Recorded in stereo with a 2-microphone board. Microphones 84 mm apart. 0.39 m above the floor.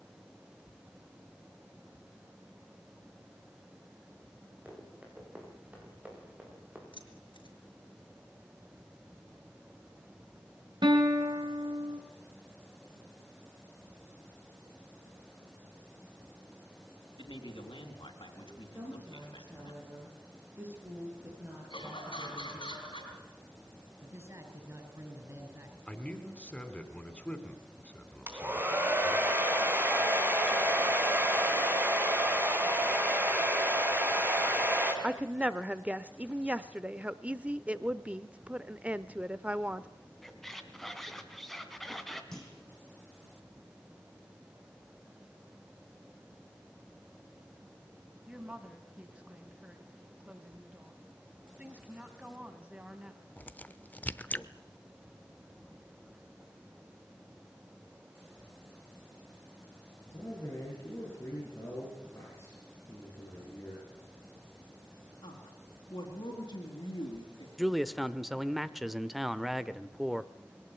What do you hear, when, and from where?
4.7 s running footsteps: 20° right (ahead or behind), 8.5 m
6.9 s keys jangling: 80° left, 5 m
10.8 s a guitar: 65° right (ahead or behind), 4.5 m
17.2 s a man speaking: 75° left (ahead or behind), 4.5 m
18.7 s a woman speaking: 25° right (ahead or behind), 9 m
21.7 s laughter: 80° left, 8 m
24.0 s a man speaking: 35° right (ahead or behind), 6.5 m
25.9 s a man speaking: 15° left (ahead or behind), 3 m
28.3 s a hair dryer: 25° right (ahead or behind), 3.5 m
35.0 s a woman speaking: 15° right (ahead or behind), 0.8 m
40.2 s a squeak: 5° left (ahead or behind), 2.0 m
42.3 s a clunk: 5° left (ahead or behind), 5.5 m
48.3 s a woman speaking: 15° right (ahead or behind), 3 m
53.4 s a crack: 20° left (ahead or behind), 0.8 m
60.0 s a man speaking: 30° left (ahead or behind), 8 m
65.2 s a woman speaking: 75° left (ahead or behind), 4 m
67.6 s a man speaking: centre (ahead or behind), 0.9 m